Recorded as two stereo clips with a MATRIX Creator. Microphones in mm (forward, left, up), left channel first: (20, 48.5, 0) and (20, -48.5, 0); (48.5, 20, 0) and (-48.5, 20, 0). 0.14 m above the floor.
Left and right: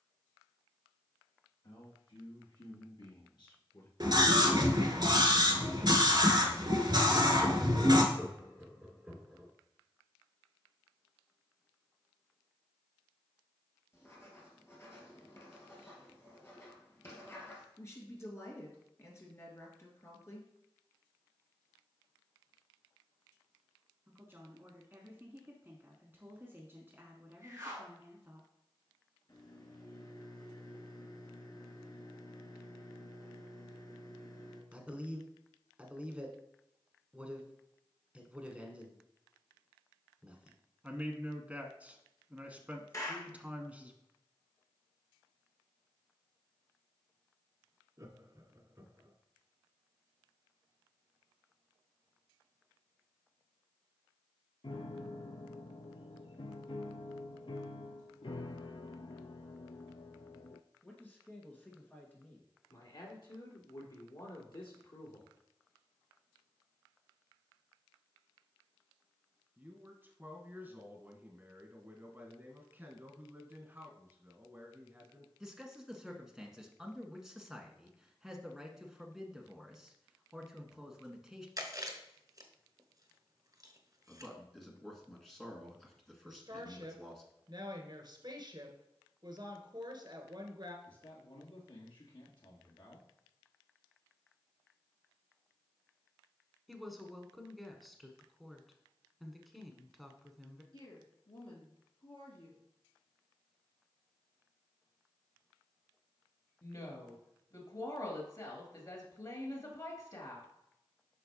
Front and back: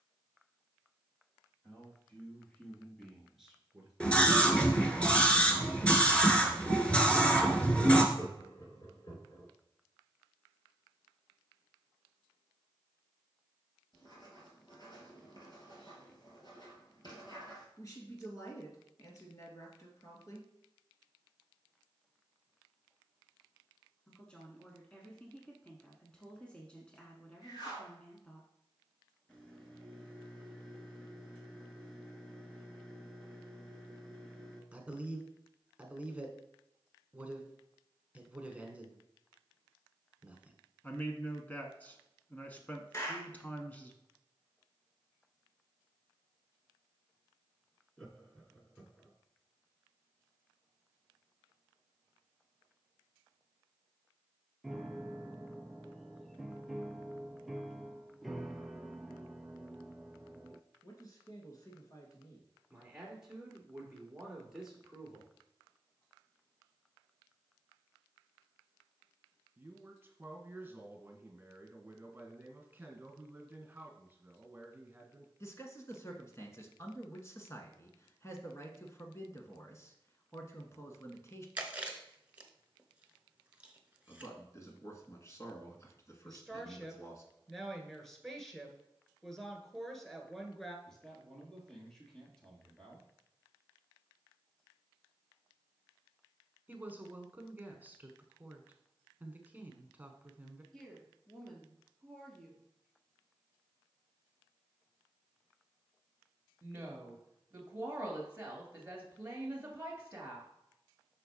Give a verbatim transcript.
How do human beings, what what is the definition of happiness? We should be delighted, answered Ned Rector promptly. Uncle John ordered everything he could think of and told his agent to add whatever the supply man thought. I believe I believe it would have it would have ended nothing. I made no debts, and I spent three times as What does scandal signify to me? My attitude would be one of disapproval. You were twelve years old when he married a widow by the name of Kendall who lived in Houghtonsville, where he had been... Discusses the circumstances under which society has the right to forbid divorce or to impose limitations. A button isn't worth much sorrow after the first penny is lost. Now a mere spaceship, was on course at one ground. Is that one of the things you can't tell me about? He was a welcome guest at the court, and the king talked with him. Here, woman, who are you? No, the quarrel itself is as plain as a pikestaff.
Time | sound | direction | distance
1.6 | a man speaking | 65° left | 3.5 m
4.0 | a scream | 75° right | 1.8 m
8.1 | laughter | 5° right | 2.5 m
13.9 | writing | 30° left | 2.5 m
17.8 | a woman speaking | 40° left | 2 m
24.1 | a woman speaking | 65° right | 1.1 m
27.4 | a whoosh | 30° right | 3.5 m
29.3 | a microwave | 80° left | 1.9 m
34.7 | a man speaking | 140° right | 1.2 m
40.8 | a man speaking | 40° right | 1.1 m
42.9 | a clap | 45° left | 1.8 m
48.0 | laughter | 80° right | 1.3 m
54.6 | a piano | 90° left | 0.5 m
60.8 | a man speaking | 25° left | 1.9 m
62.7 | a man speaking | 95° left | 3 m
69.6 | a man speaking | 135° right | 1.3 m
75.4 | a man speaking | 10° right | 1.2 m
81.6 | chewing | 110° right | 1.1 m
84.1 | a man speaking | 5° left | 1.7 m
86.2 | a woman speaking | 85° right | 1.6 m
90.8 | a man speaking | 80° left | 3 m
96.7 | a woman speaking | straight behind | 1.1 m
100.7 | a woman speaking | 85° left | 2.5 m
106.6 | a woman speaking | 115° left | 2 m